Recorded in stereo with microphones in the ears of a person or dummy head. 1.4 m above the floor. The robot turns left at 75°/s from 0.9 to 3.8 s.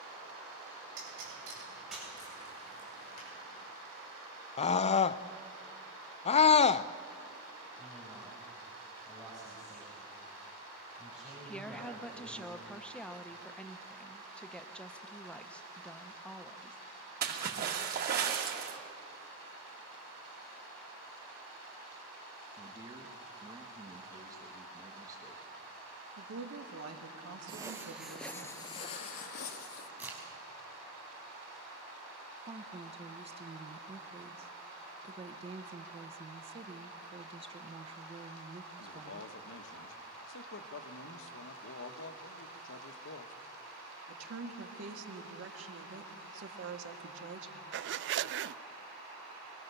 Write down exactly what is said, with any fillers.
Ah! Ah! Pierre had but to show a partiality for anything to get just what he liked done always. My dear, non-human knows that we've made a mistake. The global life of constantly figuring. Hong Planter used to meet in Euclid's, the great dancing place in the city for District Marshal William Nichols. The laws of nations, separate governments when war or judges both. I turned my face in the direction of it, so far as I could judge.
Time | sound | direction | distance
1.0 | a pop | 75° right (ahead or behind) | 9 m
4.6 | a scream | 30° left (ahead or behind) | 0.5 m
7.8 | a man speaking | 5° right (ahead or behind) | 6.5 m
11.4 | a woman speaking | 5° left (ahead or behind) | 0.9 m
17.2 | a splash | 50° right (ahead or behind) | 2.5 m
22.6 | a man speaking | 20° right (ahead or behind) | 1.8 m
26.2 | a woman speaking | 90° right | 2.5 m
27.5 | footsteps | 20° right (ahead or behind) | 2.0 m
30.0 | a crack | 10° right (ahead or behind) | 5 m
32.5 | a woman speaking | 30° right (ahead or behind) | 0.9 m
38.8 | a man speaking | 65° left (ahead or behind) | 1.3 m
44.1 | a woman speaking | 65° right (ahead or behind) | 1.9 m
47.7 | a zipper | 60° right (ahead or behind) | 0.5 m